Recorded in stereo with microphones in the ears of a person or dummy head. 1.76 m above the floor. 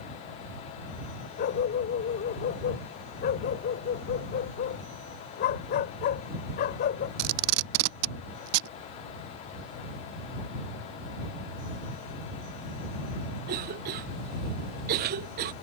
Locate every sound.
1.4 s a dog barking: 45° left (ahead or behind)
7.2 s tape being pulled: 75° right (ahead or behind)
13.5 s a cough: 50° right (ahead or behind)